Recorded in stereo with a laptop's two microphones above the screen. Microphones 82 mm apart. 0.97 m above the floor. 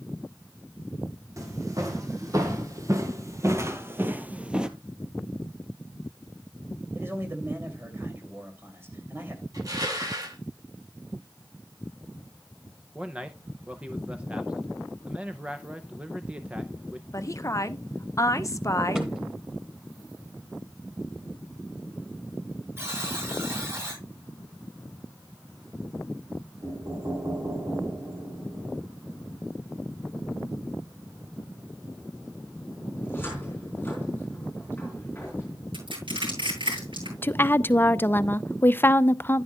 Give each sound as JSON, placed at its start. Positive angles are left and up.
{"t": 1.4, "sound": "footsteps", "side_deg": -45, "distance_m": 2.5}
{"t": 7.0, "sound": "a man speaking", "side_deg": -30, "distance_m": 2.5}
{"t": 9.5, "sound": "crushing", "side_deg": -45, "distance_m": 7.5}
{"t": 12.9, "sound": "a man speaking", "side_deg": -15, "distance_m": 0.6}
{"t": 17.1, "sound": "a woman speaking", "side_deg": 40, "distance_m": 0.5}
{"t": 18.9, "sound": "a thud", "side_deg": -5, "distance_m": 3.0}
{"t": 22.8, "sound": "a buzzer", "side_deg": -30, "distance_m": 5.5}
{"t": 26.6, "sound": "knocking", "side_deg": -40, "distance_m": 4.0}
{"t": 33.0, "sound": "a cupboard door", "side_deg": 25, "distance_m": 4.0}
{"t": 35.7, "sound": "crushing", "side_deg": -85, "distance_m": 9.5}
{"t": 37.2, "sound": "a woman speaking", "side_deg": 25, "distance_m": 0.5}